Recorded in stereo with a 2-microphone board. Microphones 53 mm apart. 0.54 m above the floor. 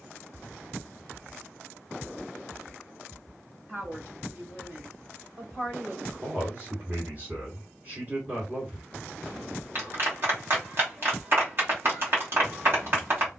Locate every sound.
3.7 s a woman speaking: 45° right (ahead or behind), 1.8 m
6.1 s a man speaking: 35° right (ahead or behind), 1.7 m
9.8 s a clap: 45° right (ahead or behind), 1.4 m